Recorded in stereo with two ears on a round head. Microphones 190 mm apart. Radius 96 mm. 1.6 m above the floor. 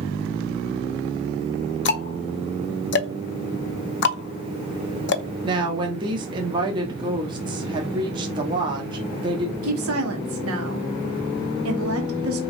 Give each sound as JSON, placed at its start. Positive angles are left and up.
{"t": 1.9, "sound": "ticking", "side_deg": 55, "distance_m": 0.5}
{"t": 5.4, "sound": "a woman speaking", "side_deg": -20, "distance_m": 1.0}
{"t": 9.6, "sound": "a woman speaking", "side_deg": -75, "distance_m": 1.6}